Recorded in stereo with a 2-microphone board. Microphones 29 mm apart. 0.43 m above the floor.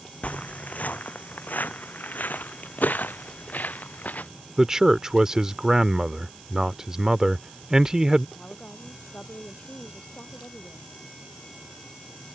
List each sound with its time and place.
0.2 s footsteps: 60° left (ahead or behind); by 4.3 s 65° left (ahead or behind)
4.6 s a man speaking: 20° right (ahead or behind)
8.3 s a woman speaking: 45° left (ahead or behind)